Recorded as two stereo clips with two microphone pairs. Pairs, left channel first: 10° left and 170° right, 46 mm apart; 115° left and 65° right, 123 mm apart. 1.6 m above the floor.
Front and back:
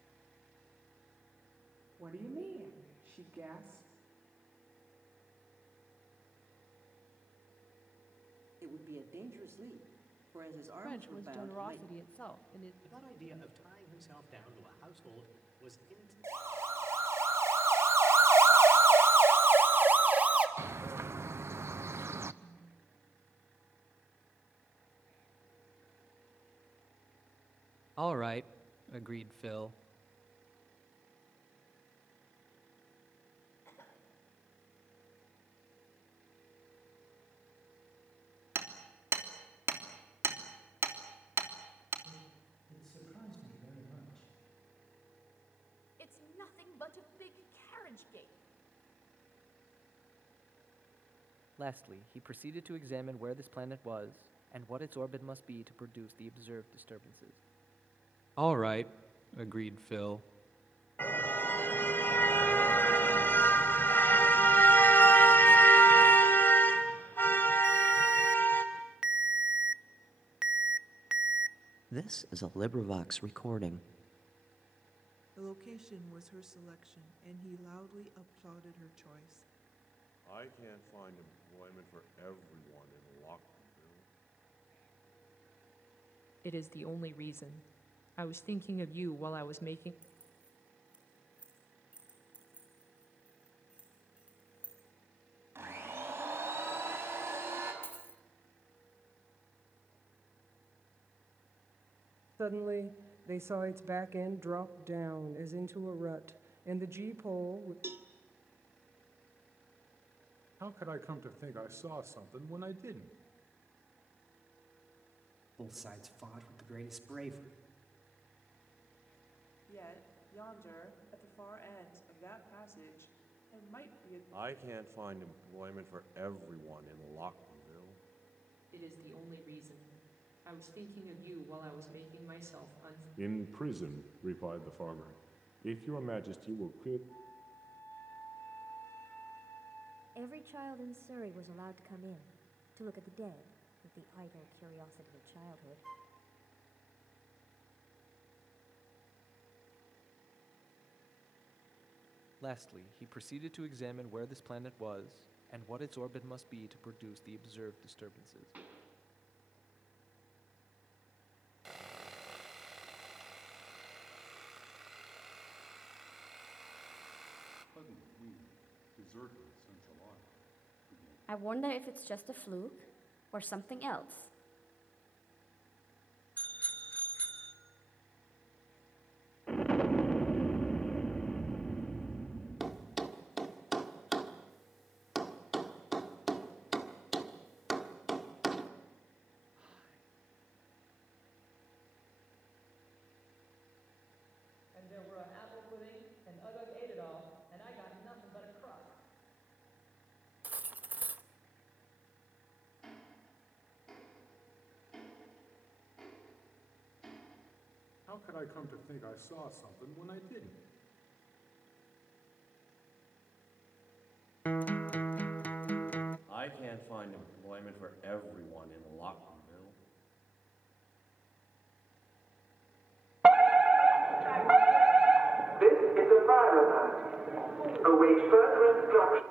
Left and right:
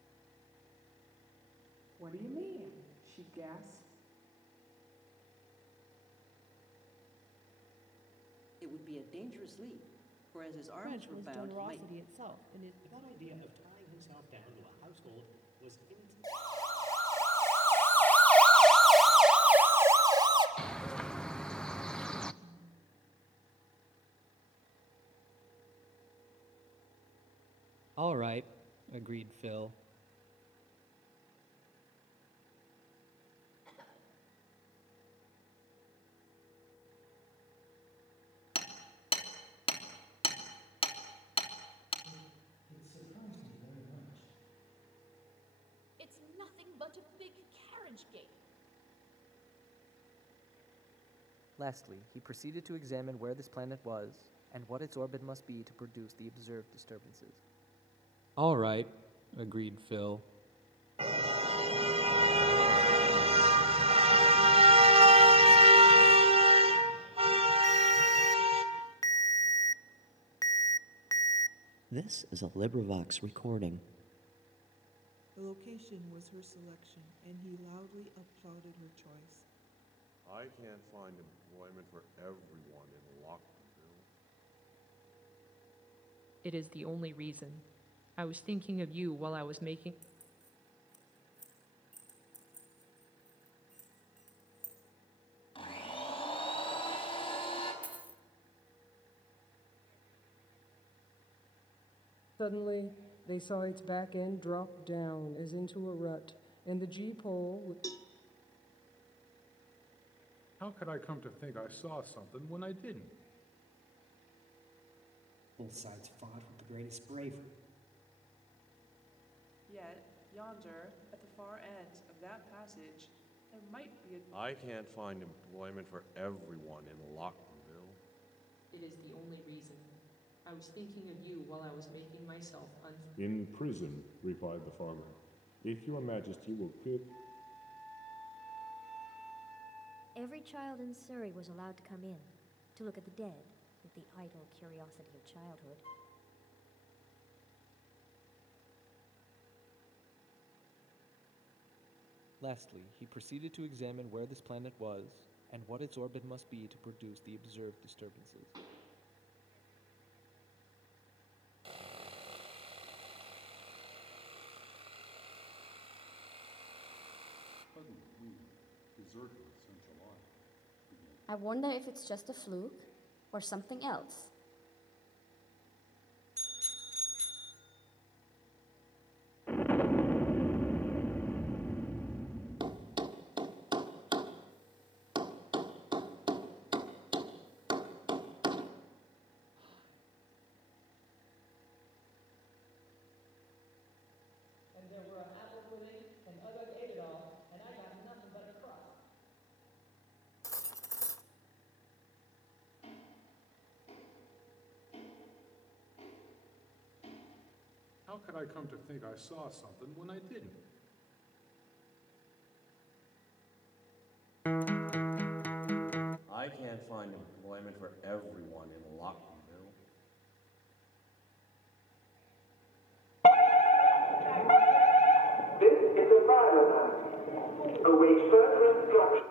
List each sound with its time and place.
2.0 s a woman speaking: 125° right, 3 m
8.6 s a woman speaking: 155° right, 3.5 m
10.8 s a woman speaking: 55° right, 1.6 m
12.8 s a man speaking: 85° right, 5 m
16.2 s a siren: 175° left, 5.5 m; by 20.5 s 110° right, 2.5 m
20.6 s a bird: 160° right, 1.0 m
22.4 s a snare drum: 10° right, 6.5 m
28.0 s a man speaking: 80° right, 0.8 m
33.6 s a cough: 35° left, 7.5 m
38.5 s hammering: 155° left, 3 m
42.0 s a man speaking: 90° left, 8 m
46.0 s a woman speaking: 25° right, 2.5 m
51.6 s a man speaking: 125° right, 0.6 m
58.4 s a man speaking: 70° right, 0.7 m
61.0 s a car horn: 30° right, 3.5 m
67.6 s a ringtone: 135° left, 0.5 m
71.9 s a man speaking: 70° right, 0.8 m
75.4 s a woman speaking: 95° right, 1.9 m
80.2 s a man speaking: straight ahead, 2.0 m
86.4 s a woman speaking: 15° left, 1.0 m
90.0 s keys jangling: 120° left, 5.5 m
95.5 s a blender: 160° left, 6 m
97.8 s a dropped coin: 10° left, 1.5 m
102.4 s a woman speaking: 165° left, 1.2 m
107.8 s a cowbell: 170° left, 1.7 m
110.6 s a man speaking: 165° right, 1.8 m
115.6 s a man speaking: 90° right, 4 m
119.7 s a woman speaking: 30° left, 4 m
124.3 s a man speaking: 160° right, 1.7 m
128.7 s a woman speaking: 175° left, 5 m
133.2 s a man speaking: 100° left, 1.4 m
137.1 s a flute: 25° left, 5.5 m
140.2 s a woman speaking: 150° right, 1.5 m
145.8 s a flute: 95° left, 2 m
152.4 s a man speaking: 90° right, 0.7 m
158.5 s a pop: 120° right, 6.5 m
161.7 s sawing: 90° right, 2.5 m
167.8 s a man speaking: 75° left, 3.5 m
171.3 s a woman speaking: 60° left, 1.2 m
176.4 s a bicycle bell: 50° right, 4.5 m
179.5 s an explosion: 60° left, 1.1 m
182.6 s a thud: 85° right, 1.4 m
189.6 s whispering: 105° right, 0.8 m
194.7 s a man speaking: 75° left, 6.5 m
200.4 s cutlery clinking: 165° left, 1.0 m
202.8 s ticking: 85° left, 3.5 m
208.1 s a man speaking: 20° left, 3.5 m
214.4 s a guitar: 45° left, 0.5 m
216.3 s a man speaking: 55° left, 3.5 m
223.2 s a fire alarm: 120° left, 2 m